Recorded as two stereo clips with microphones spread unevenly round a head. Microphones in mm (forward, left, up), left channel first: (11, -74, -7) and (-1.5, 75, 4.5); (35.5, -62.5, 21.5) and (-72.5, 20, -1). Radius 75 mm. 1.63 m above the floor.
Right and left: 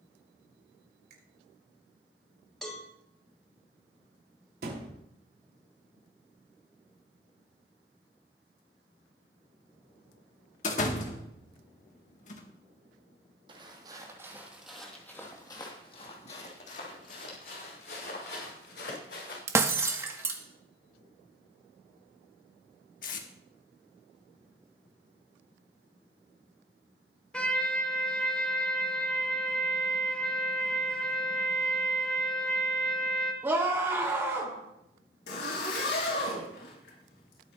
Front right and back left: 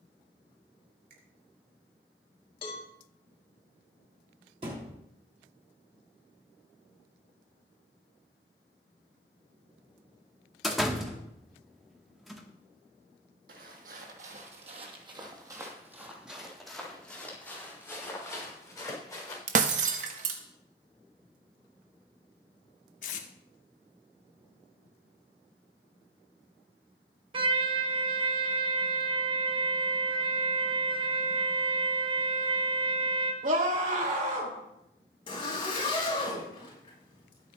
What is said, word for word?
Ah!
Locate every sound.
1.1 s a finger snap: 110° left, 4 m
2.6 s a cowbell: 5° left, 3 m
4.6 s a thud: 85° left, 3 m
10.6 s a door slam: 125° right, 1.7 m
13.5 s footsteps: 145° left, 3 m; by 19.4 s 100° right, 7 m
19.5 s breaking glass: 160° left, 1.4 m
23.0 s tape being pulled: 55° right, 1.6 m
27.3 s a trumpet: 170° right, 1.3 m
33.4 s a scream: 170° left, 3.5 m
35.3 s a zipper: 85° right, 6.5 m